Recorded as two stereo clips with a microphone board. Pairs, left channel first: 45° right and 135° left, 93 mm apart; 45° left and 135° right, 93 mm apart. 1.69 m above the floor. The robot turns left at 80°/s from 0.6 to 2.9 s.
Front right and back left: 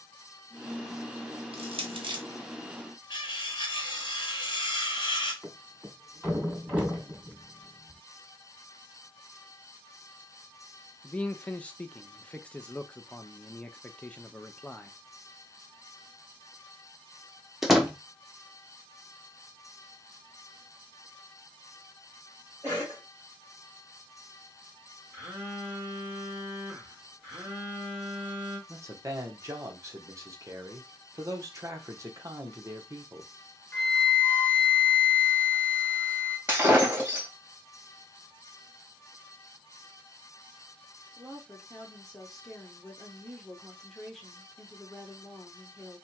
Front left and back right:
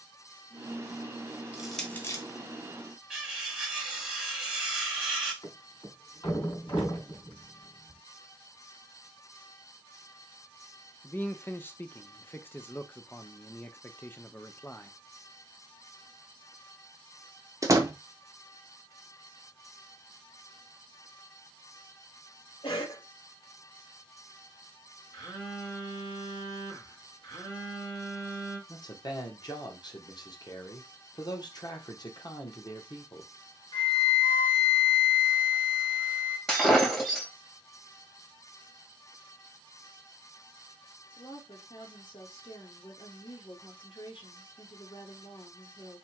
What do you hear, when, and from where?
1.5 s crushing: 150° left, 0.9 m; by 2.2 s 90° left, 0.9 m
3.1 s cutlery clinking: 55° right, 1.6 m
5.4 s a thud: 65° left, 2.5 m
11.0 s a man speaking: 15° left, 0.5 m
17.6 s a door slam: 140° right, 0.8 m
22.6 s a cough: 70° left, 1.8 m
25.1 s a phone buzzing: 75° left, 1.9 m
28.7 s a man speaking: 80° left, 1.1 m
33.7 s a flute: 25° left, 1.1 m
36.5 s breaking glass: 110° left, 1.7 m
41.2 s a woman speaking: 40° left, 1.3 m